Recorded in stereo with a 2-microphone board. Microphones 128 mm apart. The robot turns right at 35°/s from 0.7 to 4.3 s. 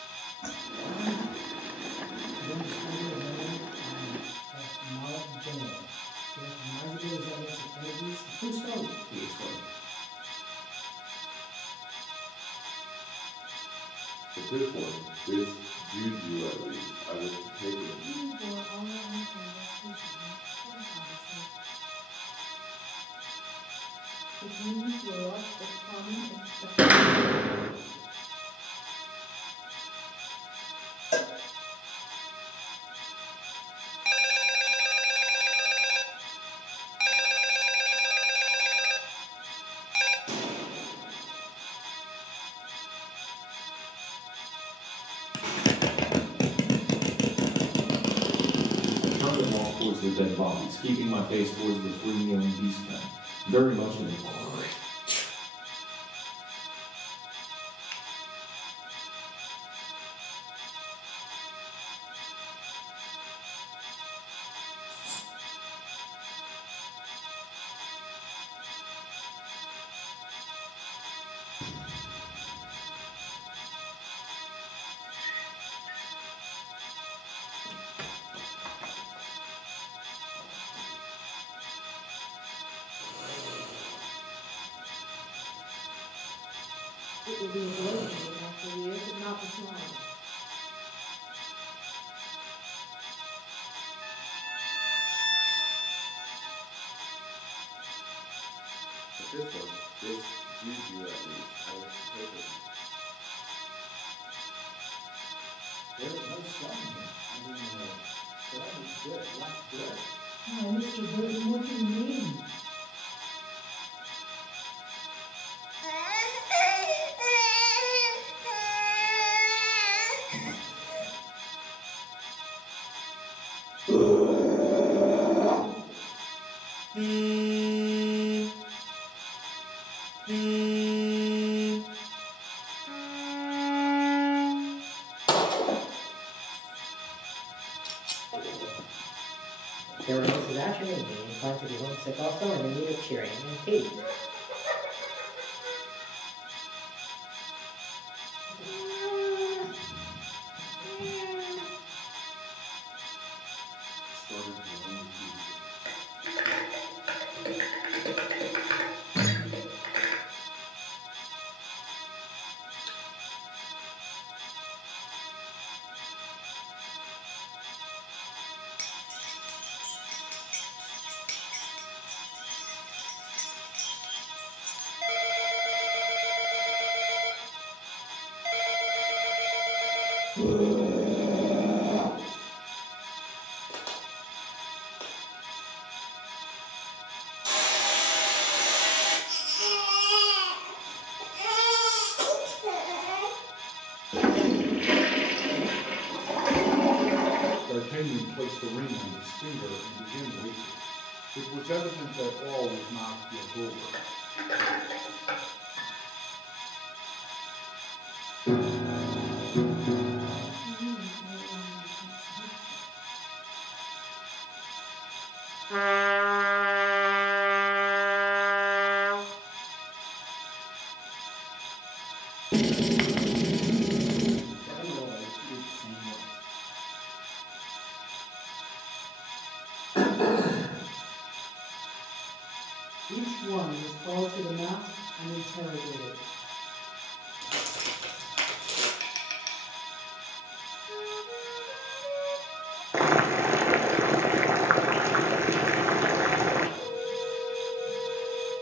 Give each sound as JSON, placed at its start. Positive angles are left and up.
{"t": 0.4, "sound": "a zipper", "side_deg": 50, "distance_m": 4.0}
{"t": 2.4, "sound": "a man speaking", "azimuth_deg": -10, "distance_m": 3.0}
{"t": 8.4, "sound": "a man speaking", "side_deg": -60, "distance_m": 4.5}
{"t": 14.4, "sound": "a man speaking", "side_deg": 45, "distance_m": 2.5}
{"t": 17.9, "sound": "a woman speaking", "side_deg": -65, "distance_m": 3.0}
{"t": 24.4, "sound": "a woman speaking", "side_deg": 25, "distance_m": 2.5}
{"t": 26.8, "sound": "a door slam", "side_deg": -10, "distance_m": 0.8}
{"t": 31.1, "sound": "a cowbell", "side_deg": 80, "distance_m": 0.9}
{"t": 34.0, "sound": "a ringtone", "side_deg": -5, "distance_m": 0.6}
{"t": 40.3, "sound": "a pop", "side_deg": -80, "distance_m": 3.5}
{"t": 45.3, "sound": "a zipper", "side_deg": 35, "distance_m": 0.8}
{"t": 49.0, "sound": "a man speaking", "side_deg": -70, "distance_m": 4.0}
{"t": 54.2, "sound": "throat clearing", "side_deg": 40, "distance_m": 1.3}
{"t": 57.9, "sound": "a finger snap", "side_deg": 20, "distance_m": 0.9}
{"t": 64.9, "sound": "a dropped coin", "side_deg": -85, "distance_m": 3.0}
{"t": 71.6, "sound": "an explosion", "side_deg": 35, "distance_m": 0.7}
{"t": 75.0, "sound": "a clink", "side_deg": -55, "distance_m": 2.5}
{"t": 77.7, "sound": "footsteps", "side_deg": -5, "distance_m": 2.5}
{"t": 83.0, "sound": "snoring", "side_deg": -65, "distance_m": 3.0}
{"t": 87.3, "sound": "a woman speaking", "side_deg": 25, "distance_m": 3.0}
{"t": 94.0, "sound": "a violin", "side_deg": 10, "distance_m": 0.7}
{"t": 99.2, "sound": "a man speaking", "side_deg": 0, "distance_m": 1.3}
{"t": 106.0, "sound": "a man speaking", "side_deg": -40, "distance_m": 3.5}
{"t": 110.5, "sound": "a woman speaking", "side_deg": 55, "distance_m": 2.5}
{"t": 115.8, "sound": "a baby crying", "side_deg": 10, "distance_m": 0.5}
{"t": 120.3, "sound": "a drawer", "side_deg": -60, "distance_m": 4.5}
{"t": 123.9, "sound": "a scream", "side_deg": 10, "distance_m": 3.0}
{"t": 126.9, "sound": "a phone buzzing", "side_deg": -5, "distance_m": 1.4}
{"t": 132.9, "sound": "a violin", "side_deg": -20, "distance_m": 1.5}
{"t": 135.3, "sound": "a gunshot", "side_deg": 35, "distance_m": 0.7}
{"t": 138.3, "sound": "a drawer", "side_deg": 55, "distance_m": 0.6}
{"t": 140.1, "sound": "a man speaking", "side_deg": -15, "distance_m": 2.5}
{"t": 144.0, "sound": "laughter", "side_deg": -65, "distance_m": 3.5}
{"t": 148.4, "sound": "a cat meowing", "side_deg": 45, "distance_m": 1.9}
{"t": 154.1, "sound": "a man speaking", "side_deg": -55, "distance_m": 5.0}
{"t": 155.8, "sound": "typing on a keyboard", "side_deg": -40, "distance_m": 1.8}
{"t": 159.2, "sound": "a guitar", "side_deg": 25, "distance_m": 0.8}
{"t": 162.9, "sound": "a thud", "side_deg": 35, "distance_m": 1.3}
{"t": 168.8, "sound": "keys jangling", "side_deg": 15, "distance_m": 1.5}
{"t": 175.0, "sound": "a ringtone", "side_deg": -20, "distance_m": 1.2}
{"t": 180.4, "sound": "a scream", "side_deg": 50, "distance_m": 3.0}
{"t": 183.7, "sound": "a crack", "side_deg": 20, "distance_m": 3.0}
{"t": 187.4, "sound": "hammering", "side_deg": -35, "distance_m": 2.5}
{"t": 189.3, "sound": "a baby crying", "side_deg": -75, "distance_m": 4.0}
{"t": 194.1, "sound": "a toilet flushing", "side_deg": -10, "distance_m": 1.0}
{"t": 197.7, "sound": "a man speaking", "side_deg": 5, "distance_m": 2.5}
{"t": 203.9, "sound": "typing on a keyboard", "side_deg": 40, "distance_m": 2.0}
{"t": 205.8, "sound": "a piano", "side_deg": 60, "distance_m": 1.2}
{"t": 208.5, "sound": "a piano", "side_deg": 35, "distance_m": 1.4}
{"t": 210.6, "sound": "a woman speaking", "side_deg": 5, "distance_m": 1.5}
{"t": 215.7, "sound": "a trumpet", "side_deg": 0, "distance_m": 0.8}
{"t": 222.5, "sound": "writing", "side_deg": 0, "distance_m": 0.8}
{"t": 224.6, "sound": "a man speaking", "side_deg": 30, "distance_m": 2.5}
{"t": 229.9, "sound": "throat clearing", "side_deg": 50, "distance_m": 2.5}
{"t": 233.1, "sound": "a woman speaking", "side_deg": -30, "distance_m": 2.5}
{"t": 237.4, "sound": "a crack", "side_deg": -50, "distance_m": 3.0}
{"t": 239.0, "sound": "tapping", "side_deg": 35, "distance_m": 1.1}
{"t": 240.9, "sound": "a flute", "side_deg": 0, "distance_m": 1.0}
{"t": 242.9, "sound": "boiling", "side_deg": -20, "distance_m": 0.7}
{"t": 246.8, "sound": "a phone ringing", "side_deg": 60, "distance_m": 2.0}